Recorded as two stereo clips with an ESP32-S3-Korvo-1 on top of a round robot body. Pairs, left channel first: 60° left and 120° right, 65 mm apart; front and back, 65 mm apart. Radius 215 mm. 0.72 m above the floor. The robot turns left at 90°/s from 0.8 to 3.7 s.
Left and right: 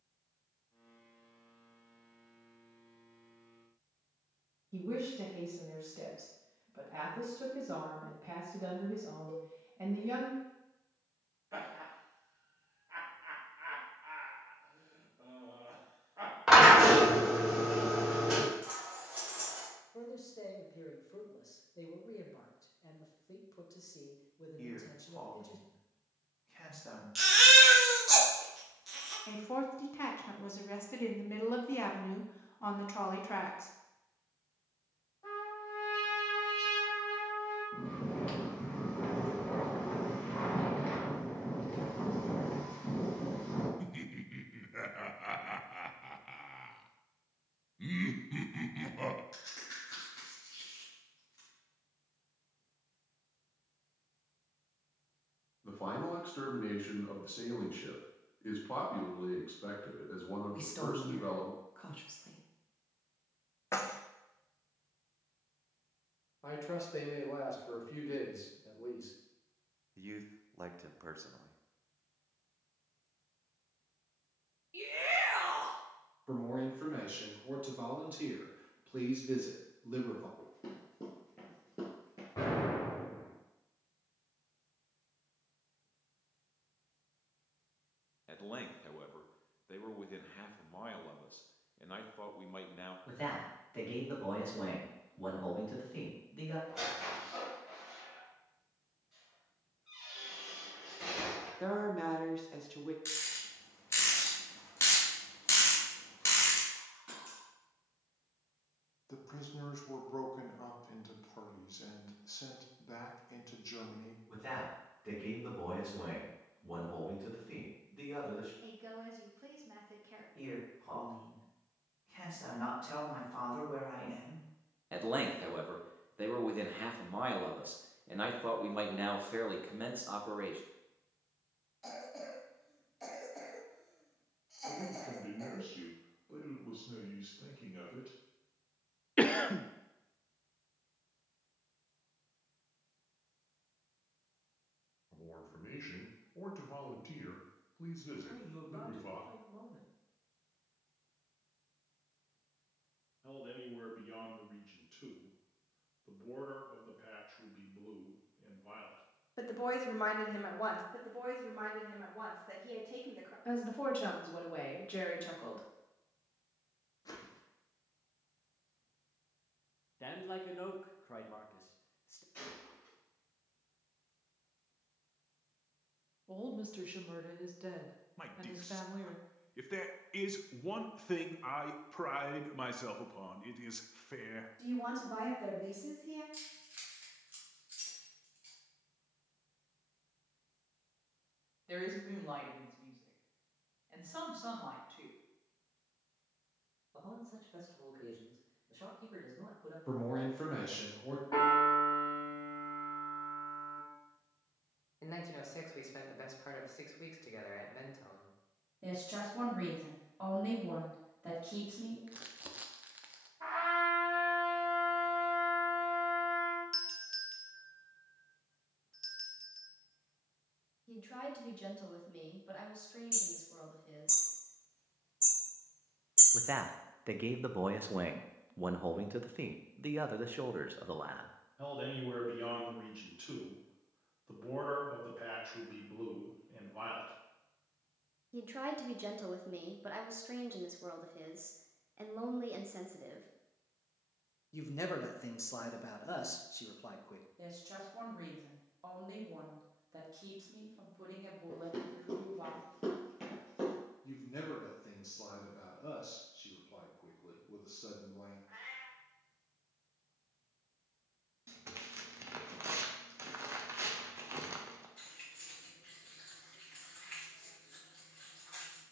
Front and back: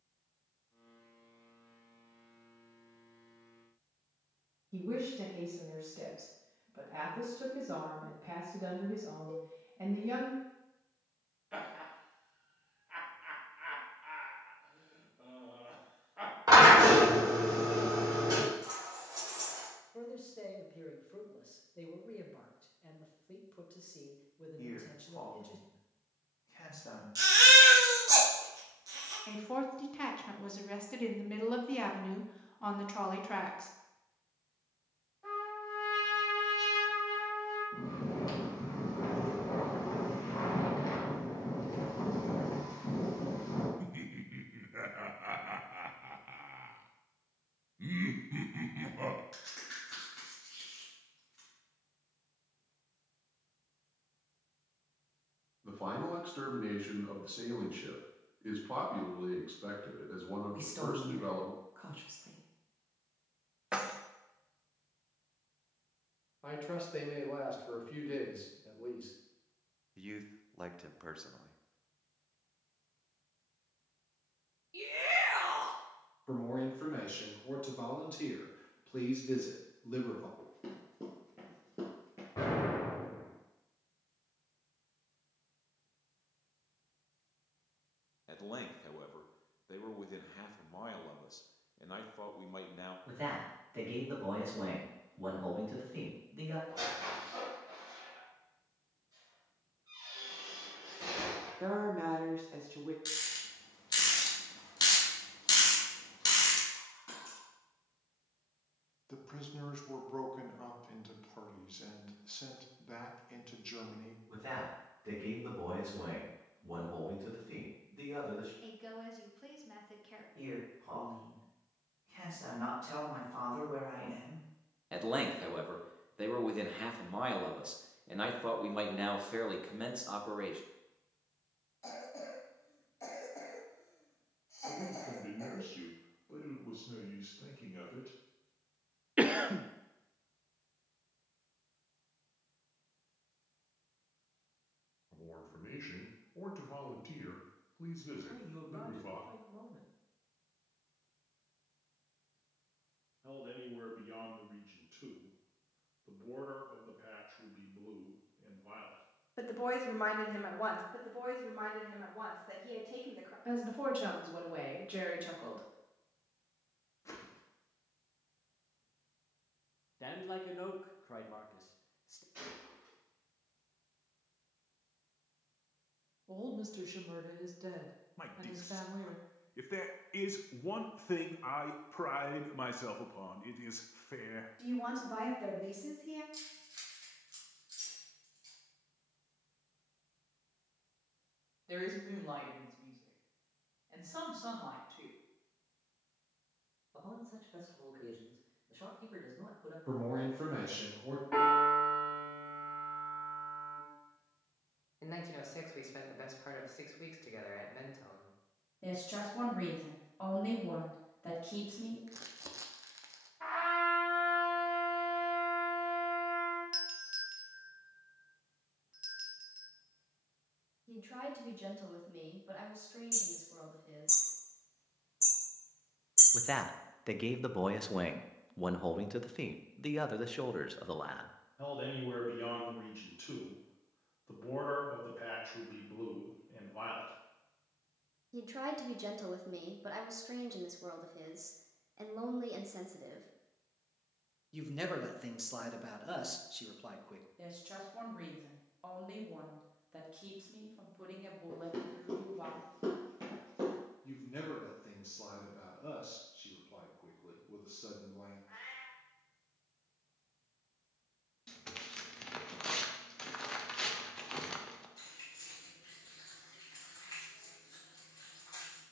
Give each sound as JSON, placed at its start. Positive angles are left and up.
{"t": 4.7, "sound": "a woman speaking", "azimuth_deg": -155, "distance_m": 1.6}
{"t": 9.3, "sound": "a cowbell", "azimuth_deg": -40, "distance_m": 0.5}
{"t": 11.5, "sound": "laughter", "azimuth_deg": -110, "distance_m": 1.5}
{"t": 16.5, "sound": "a drill", "azimuth_deg": 155, "distance_m": 1.9}
{"t": 18.6, "sound": "scissors", "azimuth_deg": 170, "distance_m": 1.4}
{"t": 19.9, "sound": "a man speaking", "azimuth_deg": 65, "distance_m": 1.2}
{"t": 24.6, "sound": "a man speaking", "azimuth_deg": -25, "distance_m": 1.1}
{"t": 27.1, "sound": "a baby crying", "azimuth_deg": 150, "distance_m": 0.9}
{"t": 29.3, "sound": "a woman speaking", "azimuth_deg": 65, "distance_m": 0.9}
{"t": 35.2, "sound": "a trumpet", "azimuth_deg": 95, "distance_m": 1.5}
{"t": 37.7, "sound": "snoring", "azimuth_deg": -10, "distance_m": 1.6}
{"t": 43.8, "sound": "laughter", "azimuth_deg": 145, "distance_m": 0.7}
{"t": 49.3, "sound": "a crack", "azimuth_deg": 90, "distance_m": 1.0}
{"t": 55.6, "sound": "a man speaking", "azimuth_deg": 115, "distance_m": 1.5}
{"t": 60.5, "sound": "a woman speaking", "azimuth_deg": 125, "distance_m": 1.3}
{"t": 63.7, "sound": "keys jangling", "azimuth_deg": 105, "distance_m": 0.5}
{"t": 66.4, "sound": "a man speaking", "azimuth_deg": 65, "distance_m": 1.3}
{"t": 70.0, "sound": "a man speaking", "azimuth_deg": -105, "distance_m": 0.6}
{"t": 74.7, "sound": "a shout", "azimuth_deg": -165, "distance_m": 0.6}
{"t": 76.3, "sound": "a man speaking", "azimuth_deg": -65, "distance_m": 1.7}
{"t": 80.4, "sound": "running footsteps", "azimuth_deg": 80, "distance_m": 0.9}
{"t": 82.4, "sound": "an explosion", "azimuth_deg": 30, "distance_m": 0.9}
{"t": 88.3, "sound": "a man speaking", "azimuth_deg": 0, "distance_m": 0.6}
{"t": 93.0, "sound": "a man speaking", "azimuth_deg": 130, "distance_m": 2.0}
{"t": 96.7, "sound": "a squeak", "azimuth_deg": 155, "distance_m": 1.0}
{"t": 101.6, "sound": "a woman speaking", "azimuth_deg": 145, "distance_m": 1.0}
{"t": 103.0, "sound": "a rattle", "azimuth_deg": 10, "distance_m": 0.6}
{"t": 106.7, "sound": "a dropped coin", "azimuth_deg": -50, "distance_m": 1.5}
{"t": 109.1, "sound": "a man speaking", "azimuth_deg": 75, "distance_m": 1.0}
{"t": 114.3, "sound": "a man speaking", "azimuth_deg": 165, "distance_m": 2.5}
{"t": 118.6, "sound": "a woman speaking", "azimuth_deg": -95, "distance_m": 1.5}
{"t": 120.3, "sound": "a man speaking", "azimuth_deg": 160, "distance_m": 2.0}
{"t": 124.9, "sound": "a man speaking", "azimuth_deg": -125, "distance_m": 0.9}
{"t": 131.8, "sound": "a cough", "azimuth_deg": -35, "distance_m": 1.4}
{"t": 134.6, "sound": "a man speaking", "azimuth_deg": -60, "distance_m": 1.7}
{"t": 139.2, "sound": "a cough", "azimuth_deg": 120, "distance_m": 0.5}
{"t": 145.1, "sound": "a man speaking", "azimuth_deg": 30, "distance_m": 1.1}
{"t": 148.3, "sound": "a man speaking", "azimuth_deg": 135, "distance_m": 2.0}
{"t": 153.2, "sound": "a man speaking", "azimuth_deg": 145, "distance_m": 1.7}
{"t": 159.4, "sound": "a woman speaking", "azimuth_deg": 40, "distance_m": 0.9}
{"t": 160.9, "sound": "a woman speaking", "azimuth_deg": -165, "distance_m": 1.1}
{"t": 163.4, "sound": "a woman speaking", "azimuth_deg": 120, "distance_m": 1.5}
{"t": 167.1, "sound": "a whoosh", "azimuth_deg": 40, "distance_m": 0.6}
{"t": 170.0, "sound": "a man speaking", "azimuth_deg": 20, "distance_m": 0.7}
{"t": 172.3, "sound": "a gunshot", "azimuth_deg": 120, "distance_m": 2.0}
{"t": 176.3, "sound": "a woman speaking", "azimuth_deg": 170, "distance_m": 0.8}
{"t": 178.2, "sound": "a man speaking", "azimuth_deg": -20, "distance_m": 0.6}
{"t": 184.6, "sound": "a woman speaking", "azimuth_deg": -105, "distance_m": 1.5}
{"t": 186.3, "sound": "keys jangling", "azimuth_deg": 175, "distance_m": 1.1}
{"t": 191.7, "sound": "a woman speaking", "azimuth_deg": 175, "distance_m": 1.9}
{"t": 196.9, "sound": "a man speaking", "azimuth_deg": -130, "distance_m": 1.6}
{"t": 199.9, "sound": "a man speaking", "azimuth_deg": 145, "distance_m": 0.9}
{"t": 201.3, "sound": "a piano", "azimuth_deg": 85, "distance_m": 0.8}
{"t": 205.0, "sound": "a man speaking", "azimuth_deg": 30, "distance_m": 1.0}
{"t": 208.8, "sound": "a woman speaking", "azimuth_deg": -60, "distance_m": 1.8}
{"t": 212.1, "sound": "crumpling", "azimuth_deg": -175, "distance_m": 0.7}
{"t": 213.4, "sound": "a trumpet", "azimuth_deg": -100, "distance_m": 1.7}
{"t": 216.7, "sound": "a doorbell", "azimuth_deg": 130, "distance_m": 1.0}
{"t": 220.9, "sound": "a woman speaking", "azimuth_deg": 130, "distance_m": 1.6}
{"t": 223.1, "sound": "hammering", "azimuth_deg": -45, "distance_m": 1.7}
{"t": 226.3, "sound": "a man speaking", "azimuth_deg": -80, "distance_m": 0.5}
{"t": 231.6, "sound": "a man speaking", "azimuth_deg": -50, "distance_m": 1.7}
{"t": 238.3, "sound": "a woman speaking", "azimuth_deg": -170, "distance_m": 0.6}
{"t": 244.5, "sound": "a man speaking", "azimuth_deg": 95, "distance_m": 0.7}
{"t": 247.4, "sound": "a woman speaking", "azimuth_deg": -110, "distance_m": 1.4}
{"t": 251.5, "sound": "running footsteps", "azimuth_deg": 50, "distance_m": 1.1}
{"t": 254.0, "sound": "a man speaking", "azimuth_deg": 55, "distance_m": 0.9}
{"t": 258.5, "sound": "a cat meowing", "azimuth_deg": -65, "distance_m": 0.6}
{"t": 261.5, "sound": "tearing paper", "azimuth_deg": -80, "distance_m": 0.6}
{"t": 265.0, "sound": "keys jangling", "azimuth_deg": -15, "distance_m": 1.5}